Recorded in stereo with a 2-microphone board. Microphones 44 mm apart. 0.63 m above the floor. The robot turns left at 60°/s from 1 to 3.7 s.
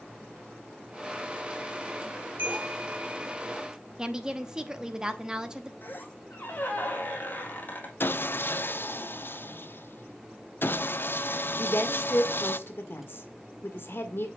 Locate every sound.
2.4 s a chime: 50° right, 2.5 m; by 3.4 s 110° right, 2.5 m
4.0 s a woman speaking: 20° right (ahead or behind), 0.9 m
5.8 s a squeak: 45° left (ahead or behind), 1.9 m
8.0 s sawing: 55° left (ahead or behind), 0.5 m
11.6 s a woman speaking: 55° left (ahead or behind), 1.8 m